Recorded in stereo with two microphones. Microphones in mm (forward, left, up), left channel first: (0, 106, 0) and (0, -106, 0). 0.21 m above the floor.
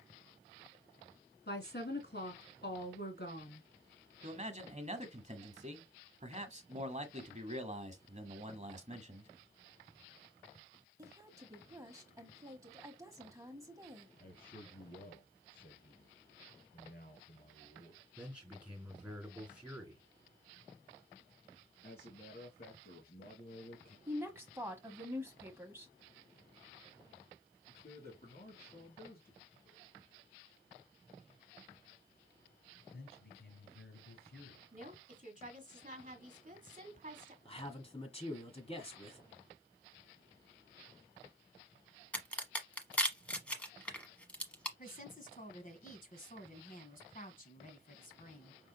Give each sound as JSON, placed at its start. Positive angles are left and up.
{"t": 1.5, "sound": "a woman speaking", "side_deg": 55, "distance_m": 1.8}
{"t": 4.2, "sound": "a man speaking", "side_deg": -35, "distance_m": 1.2}
{"t": 11.0, "sound": "a woman speaking", "side_deg": -15, "distance_m": 1.1}
{"t": 14.2, "sound": "a man speaking", "side_deg": 45, "distance_m": 3.0}
{"t": 18.2, "sound": "a man speaking", "side_deg": -5, "distance_m": 2.5}
{"t": 21.8, "sound": "a man speaking", "side_deg": 50, "distance_m": 2.0}
{"t": 24.1, "sound": "a woman speaking", "side_deg": -10, "distance_m": 1.2}
{"t": 27.7, "sound": "a man speaking", "side_deg": 45, "distance_m": 2.0}
{"t": 32.9, "sound": "a man speaking", "side_deg": 60, "distance_m": 4.5}
{"t": 34.7, "sound": "a woman speaking", "side_deg": -40, "distance_m": 1.6}
{"t": 37.5, "sound": "a man speaking", "side_deg": 30, "distance_m": 1.3}
{"t": 42.1, "sound": "a crack", "side_deg": 5, "distance_m": 1.1}
{"t": 44.8, "sound": "a woman speaking", "side_deg": 40, "distance_m": 1.2}